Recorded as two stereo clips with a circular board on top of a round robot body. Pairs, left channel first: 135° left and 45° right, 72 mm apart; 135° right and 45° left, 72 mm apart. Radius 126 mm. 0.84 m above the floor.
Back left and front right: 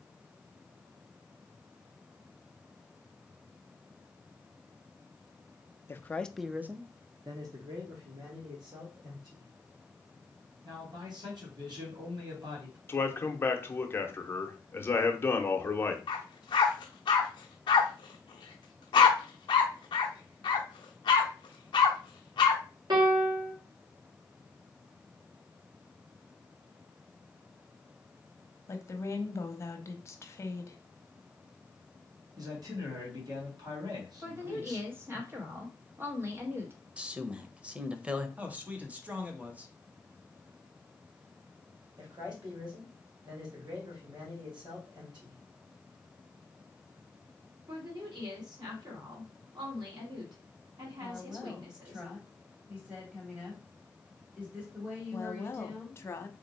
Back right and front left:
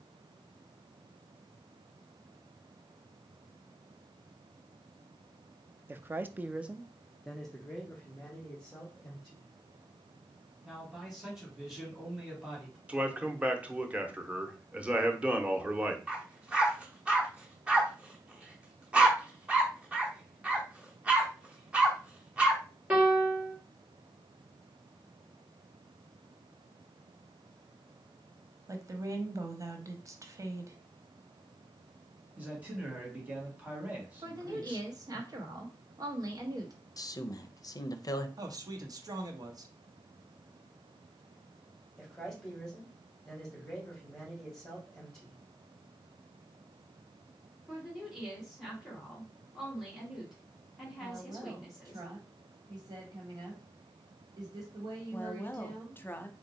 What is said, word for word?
If Christ be risen, then is the grave of humanity itself empty. Now by such a vision only a body... So I've come back to look after her, as I have done all her life. Like the rainbow thou didst fade. His itinerary began with Piraeus. For the newt is, after all, only a newt. Sumac seemed to fill it. How sweet and strong it was. If Christ be risen, then is the grave of humanity itself empty. For the newt is, after all, only a newt, and has well, his well, weaknesses. Trot, he said, coming up. Is this the way you well, hurry well, to town? Trot.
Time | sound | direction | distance
5.9 | a man speaking | 90° left | 0.6 m
10.6 | a man speaking | 40° right | 2.5 m
12.9 | a man speaking | 105° left | 0.9 m
16.1 | a dog barking | 120° left | 0.5 m
22.9 | a piano | 35° right | 1.7 m
28.7 | a woman speaking | 85° left | 0.9 m
32.4 | a man speaking | 25° right | 1.7 m
34.2 | a woman speaking | 15° left | 1.2 m
37.0 | a man speaking | 115° right | 0.6 m
38.4 | a man speaking | 25° left | 1.0 m
42.0 | a man speaking | 55° right | 2.5 m
47.7 | a woman speaking | 40° right | 1.9 m
51.0 | a woman speaking | 30° left | 1.3 m
55.1 | a woman speaking | 175° left | 0.8 m